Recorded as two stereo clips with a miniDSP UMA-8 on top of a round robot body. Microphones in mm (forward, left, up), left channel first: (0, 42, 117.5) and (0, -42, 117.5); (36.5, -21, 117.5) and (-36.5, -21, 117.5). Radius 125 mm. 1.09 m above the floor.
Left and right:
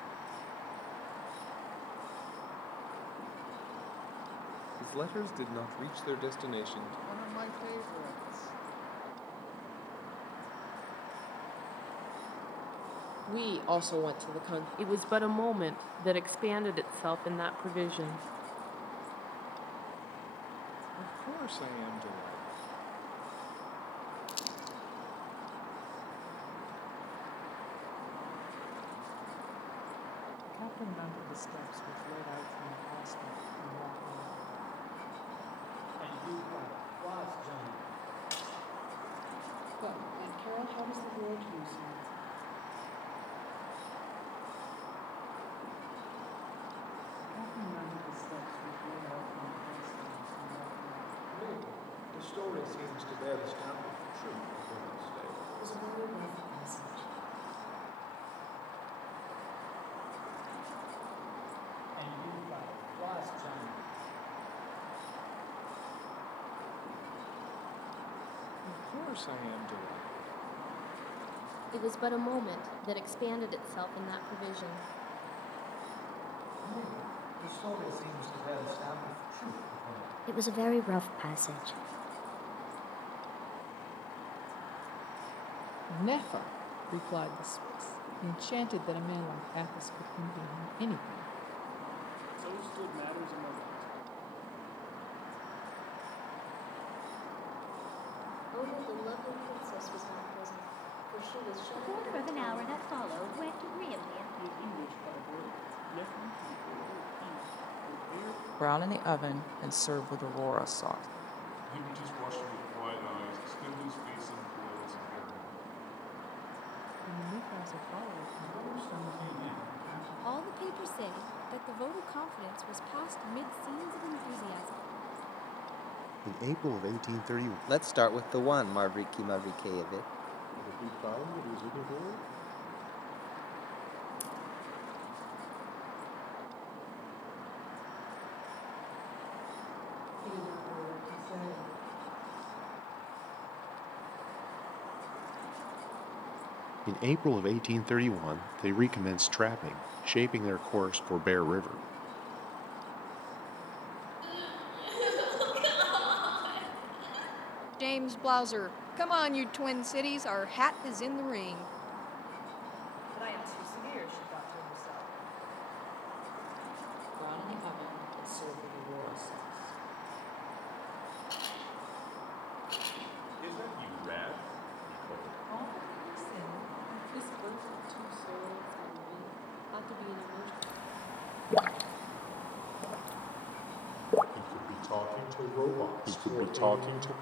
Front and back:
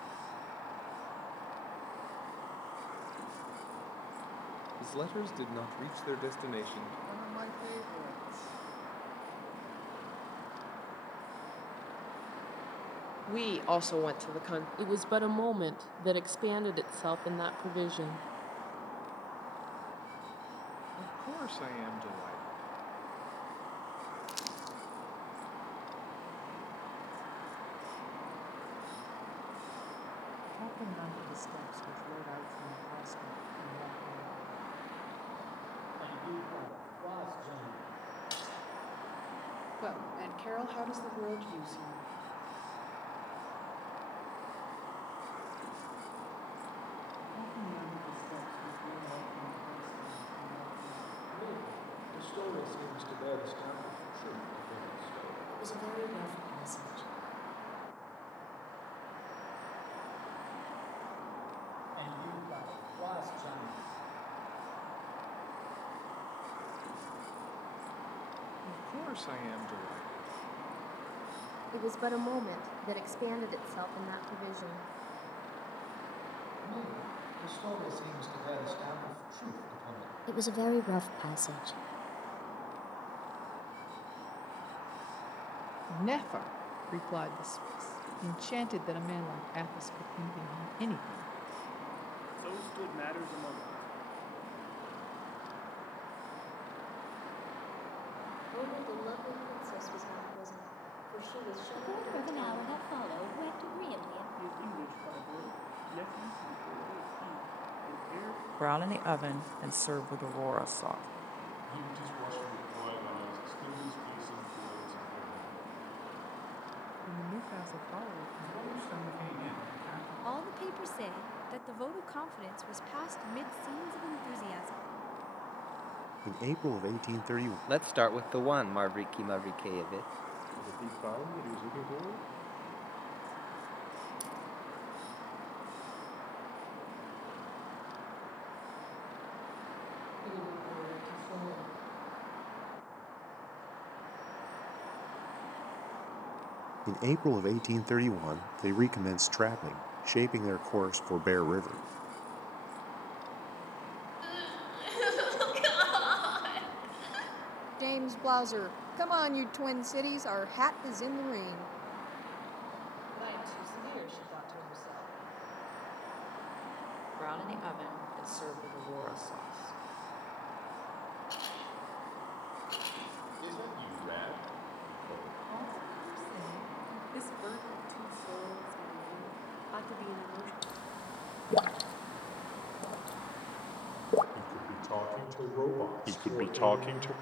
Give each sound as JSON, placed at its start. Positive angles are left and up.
{"t": 4.8, "sound": "a man speaking", "azimuth_deg": 15, "distance_m": 1.3}
{"t": 7.1, "sound": "a woman speaking", "azimuth_deg": 135, "distance_m": 2.0}
{"t": 13.3, "sound": "a woman speaking", "azimuth_deg": -75, "distance_m": 1.2}
{"t": 14.8, "sound": "a woman speaking", "azimuth_deg": -160, "distance_m": 0.8}
{"t": 21.0, "sound": "a man speaking", "azimuth_deg": 80, "distance_m": 2.0}
{"t": 24.3, "sound": "crumpling", "azimuth_deg": 90, "distance_m": 1.6}
{"t": 30.5, "sound": "a woman speaking", "azimuth_deg": 135, "distance_m": 2.5}
{"t": 36.0, "sound": "a man speaking", "azimuth_deg": -160, "distance_m": 5.5}
{"t": 38.3, "sound": "a snare drum", "azimuth_deg": 30, "distance_m": 6.0}
{"t": 39.8, "sound": "a woman speaking", "azimuth_deg": -95, "distance_m": 3.5}
{"t": 47.2, "sound": "a woman speaking", "azimuth_deg": 10, "distance_m": 3.0}
{"t": 51.3, "sound": "a man speaking", "azimuth_deg": -5, "distance_m": 4.0}
{"t": 55.5, "sound": "a woman speaking", "azimuth_deg": -85, "distance_m": 5.5}
{"t": 62.0, "sound": "a man speaking", "azimuth_deg": -140, "distance_m": 7.5}
{"t": 68.6, "sound": "a man speaking", "azimuth_deg": 100, "distance_m": 1.5}
{"t": 71.7, "sound": "a woman speaking", "azimuth_deg": 130, "distance_m": 1.6}
{"t": 76.6, "sound": "a man speaking", "azimuth_deg": -150, "distance_m": 9.0}
{"t": 80.3, "sound": "a woman speaking", "azimuth_deg": 15, "distance_m": 0.8}
{"t": 85.9, "sound": "a woman speaking", "azimuth_deg": 85, "distance_m": 1.0}
{"t": 92.4, "sound": "a man speaking", "azimuth_deg": -65, "distance_m": 3.0}
{"t": 98.5, "sound": "a woman speaking", "azimuth_deg": 45, "distance_m": 5.0}
{"t": 101.8, "sound": "a woman speaking", "azimuth_deg": 10, "distance_m": 3.5}
{"t": 104.4, "sound": "a man speaking", "azimuth_deg": 120, "distance_m": 2.0}
{"t": 108.6, "sound": "a woman speaking", "azimuth_deg": 125, "distance_m": 1.0}
{"t": 111.7, "sound": "a man speaking", "azimuth_deg": 175, "distance_m": 8.5}
{"t": 117.1, "sound": "a woman speaking", "azimuth_deg": -120, "distance_m": 0.8}
{"t": 118.4, "sound": "a man speaking", "azimuth_deg": -115, "distance_m": 9.0}
{"t": 120.2, "sound": "a woman speaking", "azimuth_deg": 85, "distance_m": 0.9}
{"t": 126.2, "sound": "a man speaking", "azimuth_deg": -130, "distance_m": 0.6}
{"t": 127.7, "sound": "a man speaking", "azimuth_deg": 115, "distance_m": 0.7}
{"t": 130.6, "sound": "a man speaking", "azimuth_deg": 75, "distance_m": 1.6}
{"t": 134.2, "sound": "scissors", "azimuth_deg": 160, "distance_m": 2.5}
{"t": 140.2, "sound": "a woman speaking", "azimuth_deg": -165, "distance_m": 5.5}
{"t": 146.9, "sound": "a man speaking", "azimuth_deg": -160, "distance_m": 0.6}
{"t": 154.2, "sound": "crying", "azimuth_deg": -80, "distance_m": 6.5}
{"t": 157.8, "sound": "a woman speaking", "azimuth_deg": 175, "distance_m": 0.7}
{"t": 163.2, "sound": "a woman speaking", "azimuth_deg": 155, "distance_m": 6.5}
{"t": 167.2, "sound": "a woman speaking", "azimuth_deg": -100, "distance_m": 4.5}
{"t": 171.3, "sound": "a camera shutter", "azimuth_deg": 45, "distance_m": 3.5}
{"t": 173.4, "sound": "a man speaking", "azimuth_deg": -155, "distance_m": 5.5}
{"t": 175.5, "sound": "a woman speaking", "azimuth_deg": 150, "distance_m": 8.5}
{"t": 177.1, "sound": "a woman speaking", "azimuth_deg": -60, "distance_m": 3.0}
{"t": 180.6, "sound": "a pop", "azimuth_deg": 20, "distance_m": 0.5}
{"t": 184.3, "sound": "a man speaking", "azimuth_deg": 50, "distance_m": 5.0}
{"t": 186.1, "sound": "a man speaking", "azimuth_deg": -65, "distance_m": 1.3}